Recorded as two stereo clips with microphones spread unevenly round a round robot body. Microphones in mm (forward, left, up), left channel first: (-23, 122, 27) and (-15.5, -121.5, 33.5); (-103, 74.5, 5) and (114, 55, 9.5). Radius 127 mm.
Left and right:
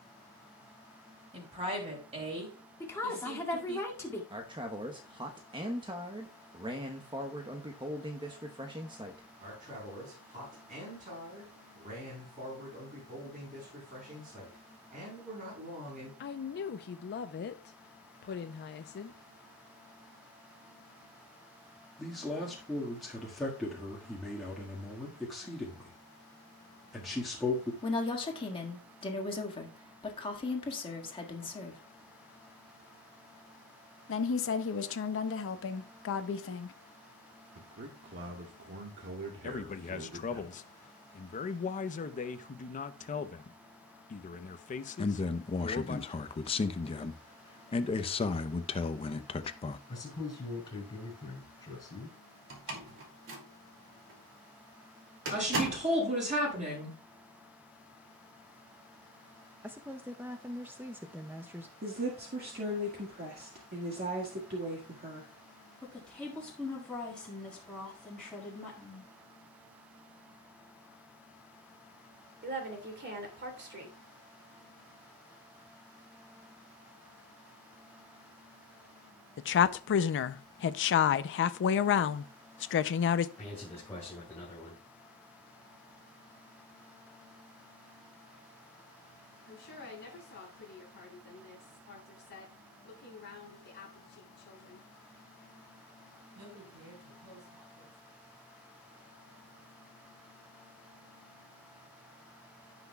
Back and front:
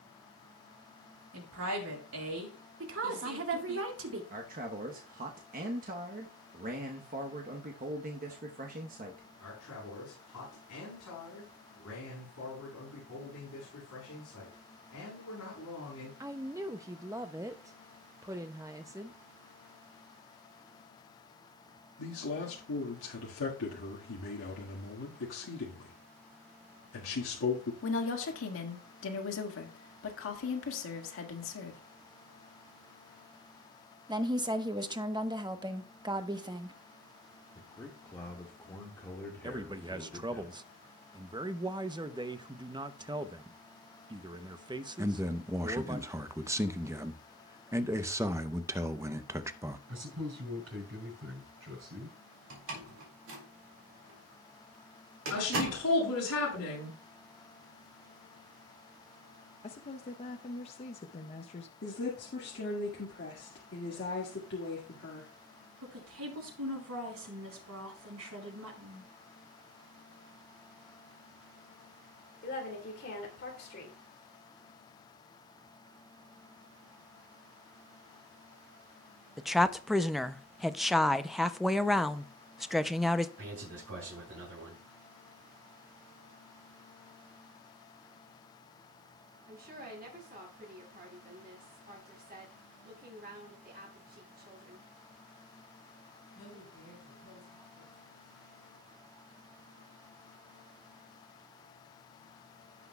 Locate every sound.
1.3 s a woman speaking: 20° right, 4 m
2.8 s a woman speaking: 15° left, 2 m
4.3 s a man speaking: 25° right, 0.8 m
9.4 s a man speaking: 145° right, 7.5 m
16.2 s a woman speaking: 70° left, 0.5 m
22.0 s a man speaking: straight behind, 1.5 m
27.8 s a woman speaking: 160° left, 1.7 m
34.1 s a woman speaking: 65° left, 1.0 m
37.5 s a man speaking: 110° right, 1.4 m
39.4 s a man speaking: 55° left, 0.7 m
45.0 s a man speaking: 60° left, 0.6 m
49.9 s a man speaking: 15° left, 5.5 m
52.5 s a door slam: 50° right, 2.5 m
55.3 s a woman speaking: 150° right, 6.5 m
59.6 s a woman speaking: 165° right, 0.7 m
61.8 s a woman speaking: 140° right, 1.7 m
65.8 s a woman speaking: 5° left, 6 m
72.4 s a woman speaking: 135° right, 2.5 m
79.4 s a woman speaking: 85° left, 0.5 m
83.4 s a man speaking: 10° left, 4 m
89.5 s a woman speaking: 40° left, 4.5 m
96.3 s a woman speaking: 110° right, 6 m